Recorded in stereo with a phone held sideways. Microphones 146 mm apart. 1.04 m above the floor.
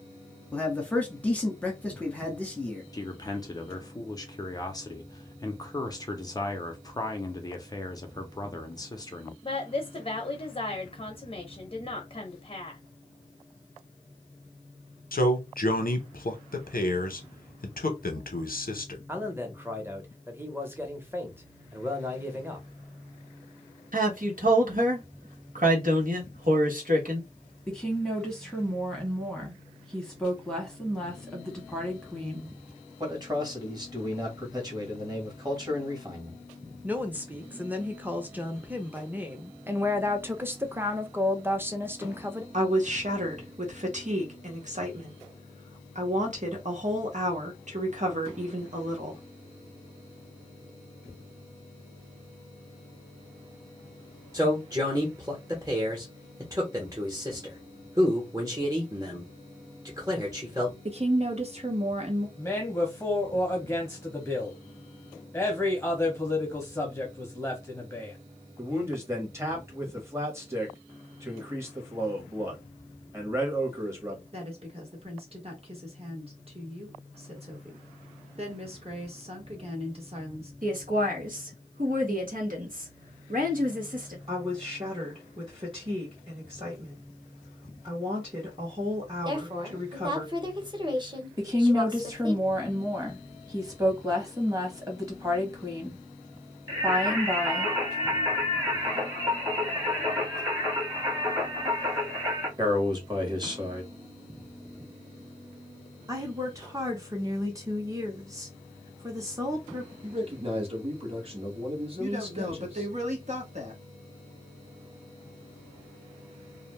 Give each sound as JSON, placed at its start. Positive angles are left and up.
{"t": 0.5, "sound": "a man speaking", "side_deg": 10, "distance_m": 1.0}
{"t": 2.9, "sound": "a man speaking", "side_deg": 25, "distance_m": 0.6}
{"t": 9.4, "sound": "a woman speaking", "side_deg": 40, "distance_m": 0.7}
{"t": 15.1, "sound": "a man speaking", "side_deg": 80, "distance_m": 0.7}
{"t": 19.1, "sound": "a man speaking", "side_deg": -15, "distance_m": 0.8}
{"t": 23.9, "sound": "a man speaking", "side_deg": -70, "distance_m": 1.1}
{"t": 27.7, "sound": "a woman speaking", "side_deg": 5, "distance_m": 1.0}
{"t": 33.0, "sound": "a man speaking", "side_deg": -30, "distance_m": 1.4}
{"t": 36.8, "sound": "a woman speaking", "side_deg": -10, "distance_m": 0.7}
{"t": 39.7, "sound": "a woman speaking", "side_deg": -15, "distance_m": 0.6}
{"t": 42.5, "sound": "a woman speaking", "side_deg": -55, "distance_m": 1.0}
{"t": 54.3, "sound": "a man speaking", "side_deg": -20, "distance_m": 0.9}
{"t": 60.9, "sound": "a woman speaking", "side_deg": -45, "distance_m": 1.0}
{"t": 62.4, "sound": "a man speaking", "side_deg": 15, "distance_m": 0.8}
{"t": 68.6, "sound": "a man speaking", "side_deg": -20, "distance_m": 1.3}
{"t": 74.3, "sound": "a woman speaking", "side_deg": -45, "distance_m": 1.3}
{"t": 80.6, "sound": "a woman speaking", "side_deg": -70, "distance_m": 1.3}
{"t": 84.3, "sound": "a woman speaking", "side_deg": -35, "distance_m": 1.1}
{"t": 89.2, "sound": "a woman speaking", "side_deg": -30, "distance_m": 1.0}
{"t": 91.4, "sound": "a woman speaking", "side_deg": -25, "distance_m": 1.3}
{"t": 96.7, "sound": "singing", "side_deg": -25, "distance_m": 1.3}
{"t": 102.6, "sound": "a man speaking", "side_deg": -30, "distance_m": 1.2}
{"t": 106.1, "sound": "a woman speaking", "side_deg": -20, "distance_m": 0.7}
{"t": 110.0, "sound": "a man speaking", "side_deg": -40, "distance_m": 1.2}
{"t": 112.0, "sound": "a man speaking", "side_deg": -50, "distance_m": 1.1}